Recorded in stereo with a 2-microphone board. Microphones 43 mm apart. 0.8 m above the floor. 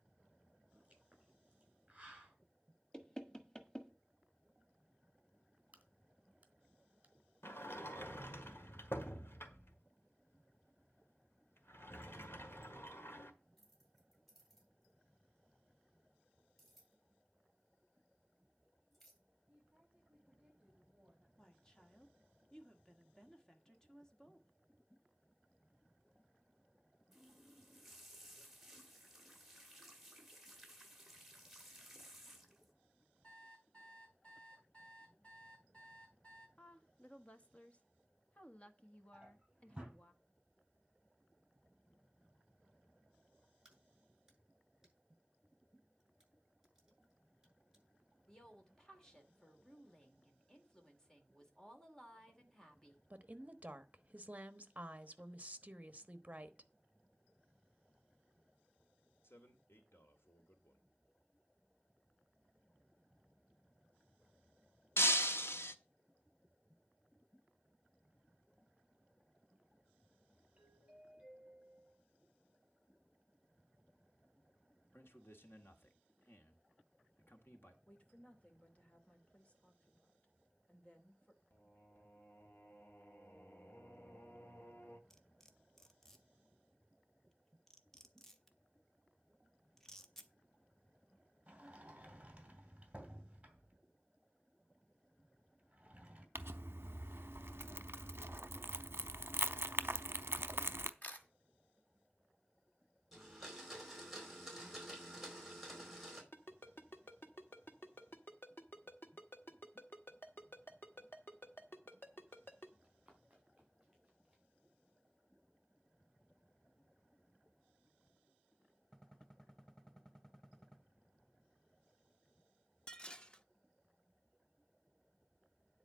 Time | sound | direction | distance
0.7 | a pop | 30° right (ahead or behind) | 6 m
2.9 | knocking | 20° left (ahead or behind) | 1.4 m
5.7 | a crack | 40° right (ahead or behind) | 2.5 m
7.4 | a sliding door | 70° left (ahead or behind) | 1.5 m
13.6 | keys jangling | centre (ahead or behind) | 3.5 m
19.5 | a woman speaking | 35° right (ahead or behind) | 5.5 m
21.4 | a woman speaking | 15° left (ahead or behind) | 1.8 m
27.1 | a running tap | 10° right (ahead or behind) | 2 m
33.2 | an alarm clock | 25° left (ahead or behind) | 4 m
36.6 | a woman speaking | 30° left (ahead or behind) | 1.4 m
39.1 | a drawer | 25° right (ahead or behind) | 6.5 m
43.6 | a crack | 15° right (ahead or behind) | 8 m
48.3 | a woman speaking | 15° left (ahead or behind) | 2.5 m
53.1 | a woman speaking | 35° right (ahead or behind) | 1.1 m
59.2 | a man speaking | 80° left | 2.5 m
65.0 | breaking glass | 85° left | 0.8 m
70.6 | a doorbell | 30° right (ahead or behind) | 7.5 m
74.9 | a man speaking | 70° left (ahead or behind) | 1.9 m
77.9 | a woman speaking | 30° left (ahead or behind) | 2.5 m
81.5 | singing | 55° left (ahead or behind) | 1.5 m
85.1 | cutlery clinking | 10° left (ahead or behind) | 1.2 m
91.5 | a sliding door | 35° right (ahead or behind) | 2.5 m
96.3 | crumpling | 75° right (ahead or behind) | 0.8 m
101.0 | a camera shutter | 50° left (ahead or behind) | 1.7 m
103.1 | a blender | 5° right (ahead or behind) | 4.5 m
106.3 | a ringtone | 65° left (ahead or behind) | 1.5 m
112.8 | running footsteps | 30° right (ahead or behind) | 4.5 m
118.9 | a gunshot | 15° left (ahead or behind) | 1.0 m
122.9 | dishes clattering | 25° left (ahead or behind) | 0.6 m